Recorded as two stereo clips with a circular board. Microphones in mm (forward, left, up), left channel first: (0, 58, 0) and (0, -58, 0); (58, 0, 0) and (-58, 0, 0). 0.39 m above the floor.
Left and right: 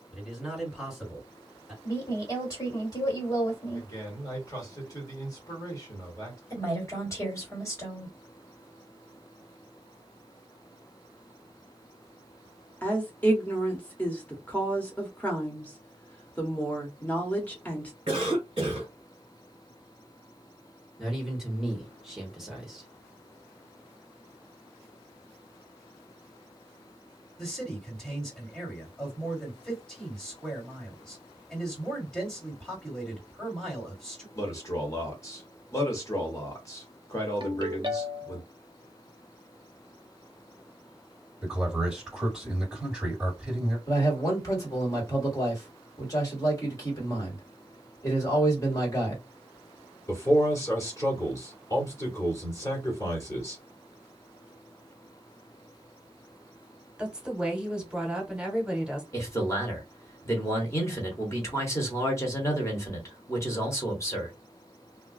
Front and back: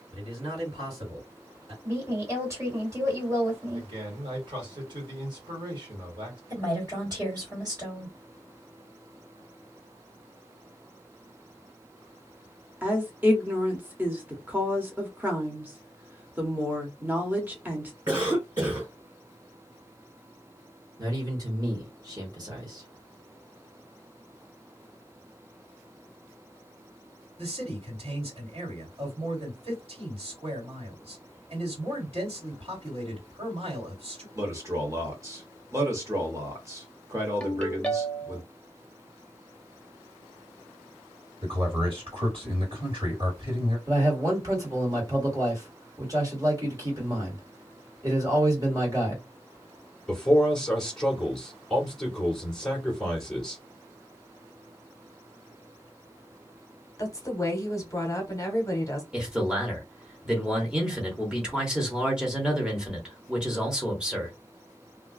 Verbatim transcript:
But it is not impossible. Beat me, ill-treat me, do what you will with me. Again, I trusted to the inspiration of that. It might have drawn tears from a stone. As ignorance is the cause of crimes, the more knowledge and... Not even to me, she emphasized. The city contains an area of more than fifteen square miles, and is more densely populated per mile of street. Let us draw lots. Let us draw lots, cried all the brigands with... The cleverest crooks in the country are pitting their... But I have one principle in my public life, which I should like you to keep in mind. It has always been my guide. Before us are struggles, obstacles, and sacrifices. That's the way he was brought up, and everybody does. If the latter, then one infinite will be twice as large as another infinite, which is also absurd.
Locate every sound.
0.1 s a man speaking: 175° right, 2.0 m
1.8 s a woman speaking: 130° left, 1.9 m
3.7 s a man speaking: 145° left, 1.5 m
6.5 s a woman speaking: 145° left, 1.9 m
12.8 s a woman speaking: 140° left, 0.8 m
18.1 s a cough: 125° right, 1.5 m
21.0 s a man speaking: 175° right, 1.2 m
27.4 s a man speaking: 175° left, 2 m
34.4 s a man speaking: 135° left, 1.2 m
37.4 s a ringtone: 80° right, 0.6 m
41.4 s a man speaking: straight behind, 2 m
43.9 s a man speaking: 135° left, 1.6 m
50.1 s a man speaking: 80° left, 1.5 m
57.0 s a woman speaking: 20° right, 0.9 m
59.1 s a man speaking: 105° left, 1.0 m